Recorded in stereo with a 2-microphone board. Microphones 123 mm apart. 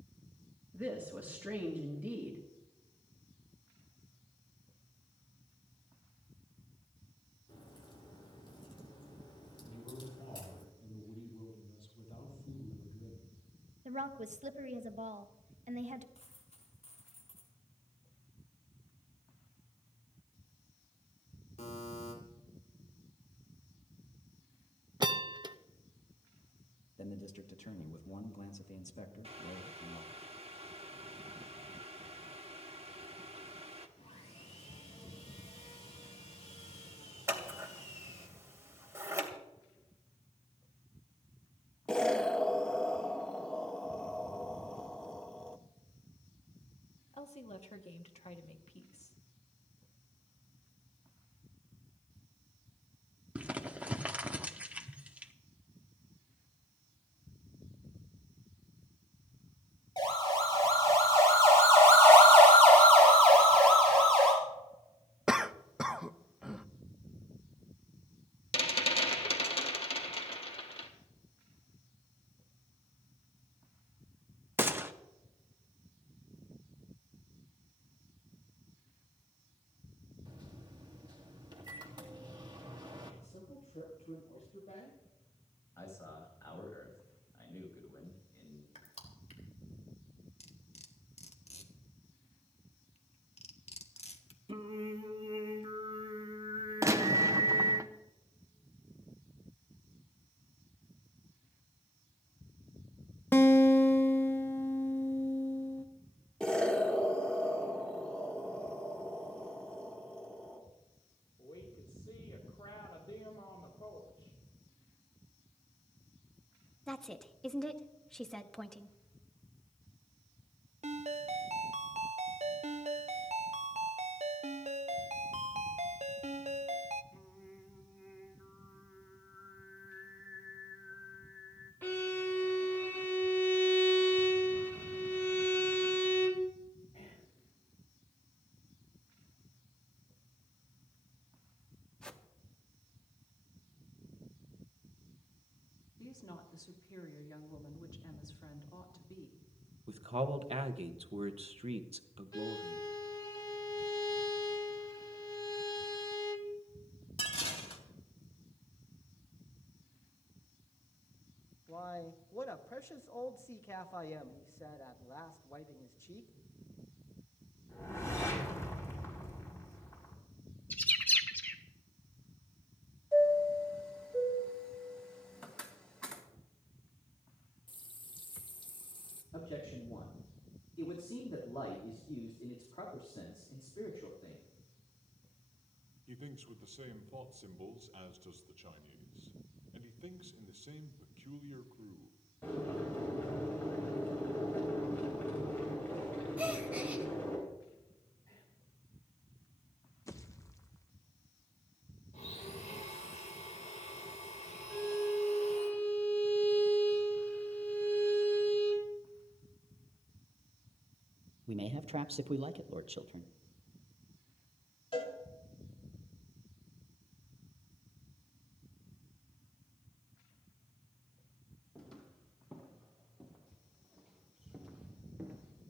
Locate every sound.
0.7 s a woman speaking: 15° right (ahead or behind), 2 m
7.5 s a crack: 40° left (ahead or behind), 6.5 m
9.6 s a man speaking: 55° left (ahead or behind), 7.5 m
13.8 s a woman speaking: 80° right, 1.1 m
16.1 s a dropped coin: 70° left (ahead or behind), 5.5 m
21.6 s a buzzer: 80° left, 4.5 m
25.0 s a bell: 35° right (ahead or behind), 0.7 m
27.0 s a man speaking: 80° left, 1.7 m
29.2 s boiling: 55° right (ahead or behind), 1.4 m
34.0 s sawing: 65° left (ahead or behind), 3 m
37.3 s scissors: 20° right (ahead or behind), 2.5 m
41.9 s an explosion: 5° left (ahead or behind), 0.6 m
47.1 s a woman speaking: 65° left (ahead or behind), 1.6 m
53.4 s crumpling: 10° right (ahead or behind), 1.0 m
60.0 s a siren: 35° left (ahead or behind), 7 m; by 64.3 s 5° left (ahead or behind), 11 m
65.3 s a cough: 5° right (ahead or behind), 0.6 m
68.5 s a rattle: 50° left (ahead or behind), 2.0 m
74.6 s a gunshot: 20° right (ahead or behind), 1.0 m
80.2 s a microwave: 40° right (ahead or behind), 2.5 m
83.2 s a man speaking: 75° left (ahead or behind), 6.5 m
85.8 s a man speaking: 25° left (ahead or behind), 8 m
88.8 s crushing: 70° left (ahead or behind), 3.5 m
90.4 s cutlery clinking: 60° left (ahead or behind), 1.6 m
94.5 s singing: 45° right (ahead or behind), 1.4 m
96.8 s a gunshot: 25° right (ahead or behind), 0.9 m
103.3 s a guitar: 15° left (ahead or behind), 1.0 m
106.4 s an explosion: 5° left (ahead or behind), 3 m
111.4 s a woman speaking: 40° left (ahead or behind), 2.5 m
116.9 s a woman speaking: 5° left (ahead or behind), 1.3 m
120.8 s a ringtone: 70° right (ahead or behind), 0.6 m
127.1 s singing: centre (ahead or behind), 2 m
131.8 s a violin: 15° left (ahead or behind), 3 m
136.9 s whispering: 60° left (ahead or behind), 8 m
142.0 s a whoosh: 10° left (ahead or behind), 1.1 m
146.0 s a woman speaking: 35° left (ahead or behind), 3 m
149.9 s a man speaking: 60° right (ahead or behind), 1.1 m
152.3 s a violin: 30° left (ahead or behind), 1.8 m
157.2 s dishes clattering: 55° left (ahead or behind), 2.5 m
161.7 s a man speaking: 25° left (ahead or behind), 1.3 m
167.7 s a whoosh: 25° left (ahead or behind), 5 m
170.7 s a bird: 15° left (ahead or behind), 1.2 m
173.1 s a chime: 5° left (ahead or behind), 3 m
177.7 s a running tap: 45° left (ahead or behind), 1.3 m
179.3 s a man speaking: 50° left (ahead or behind), 3 m
186.1 s a man speaking: 65° right (ahead or behind), 1.4 m
192.4 s boiling: 15° left (ahead or behind), 10 m
196.4 s a gasp: 10° right (ahead or behind), 1.6 m
198.3 s whispering: 30° left (ahead or behind), 6.5 m
200.1 s a pop: 25° left (ahead or behind), 0.7 m
202.1 s a blender: 85° left, 5 m
204.7 s a violin: 15° left (ahead or behind), 4 m
211.5 s a man speaking: 60° right (ahead or behind), 0.6 m
214.9 s a cowbell: 50° left (ahead or behind), 5.5 m
221.8 s footsteps: 10° left (ahead or behind), 3.5 m; by 225.7 s 20° right (ahead or behind), 1.8 m